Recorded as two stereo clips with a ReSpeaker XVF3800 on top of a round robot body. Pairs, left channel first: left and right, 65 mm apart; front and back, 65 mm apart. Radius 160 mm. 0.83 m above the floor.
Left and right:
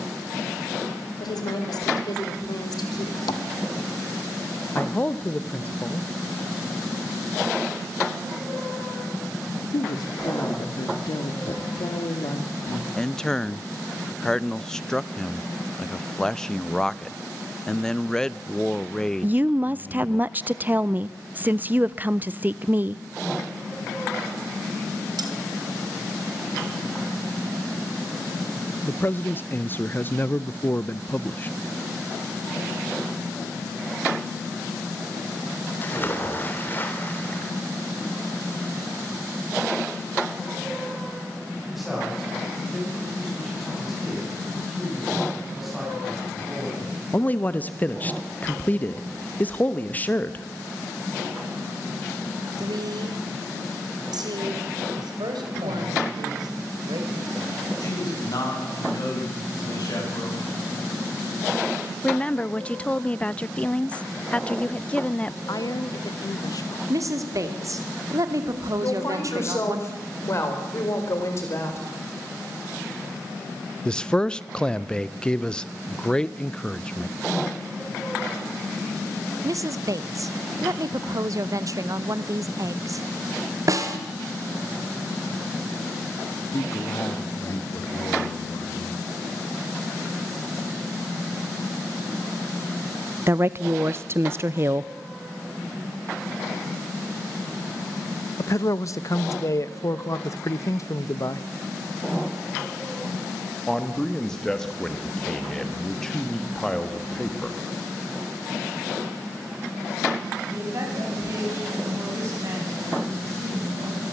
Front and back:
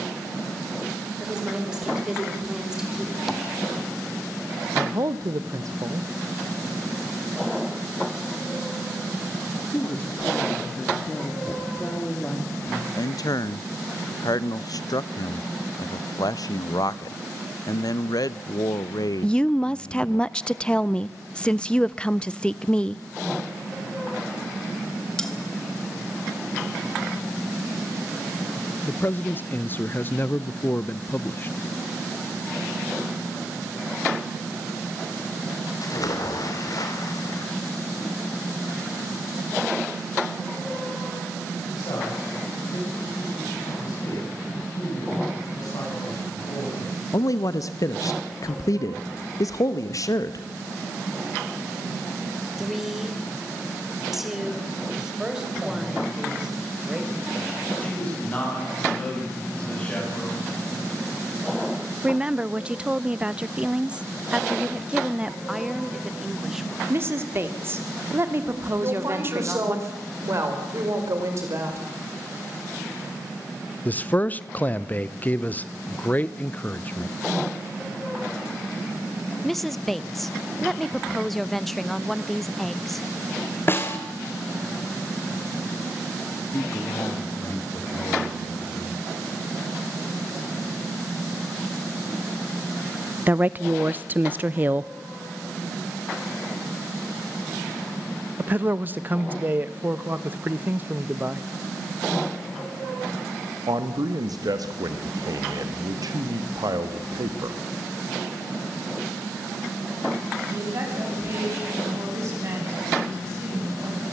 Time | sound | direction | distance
1.2 | a woman speaking | 100° left | 4.5 m
3.3 | tapping | 95° left | 1.5 m
4.8 | a man speaking | 155° left | 0.8 m
9.7 | a woman speaking | 65° left | 2 m
13.0 | a man speaking | 5° left | 0.7 m
19.2 | a woman speaking | 60° right | 0.7 m
25.2 | cutlery clinking | 80° right | 1.9 m
28.8 | a man speaking | 40° left | 0.6 m
35.8 | a splash | 30° left | 4 m
41.7 | a man speaking | 5° right | 9 m
47.1 | a man speaking | 25° left | 1.2 m
52.6 | a woman speaking | 95° right | 3.5 m
55.0 | a man speaking | 100° right | 4.5 m
57.8 | a man speaking | 65° left | 9.5 m
62.0 | a woman speaking | 130° left | 0.6 m
65.5 | a woman speaking | 95° left | 1.6 m
66.9 | a woman speaking | 130° right | 2.5 m
68.8 | a woman speaking | 135° left | 5 m
73.8 | a man speaking | 25° left | 0.9 m
79.4 | a woman speaking | 85° right | 1.1 m
83.7 | a snare drum | 55° right | 2.5 m
86.5 | a man speaking | 45° left | 2.0 m
93.3 | a woman speaking | 130° right | 0.7 m
98.4 | a man speaking | 120° left | 0.9 m
103.7 | a man speaking | 170° left | 1.4 m
110.5 | a woman speaking | 135° right | 8 m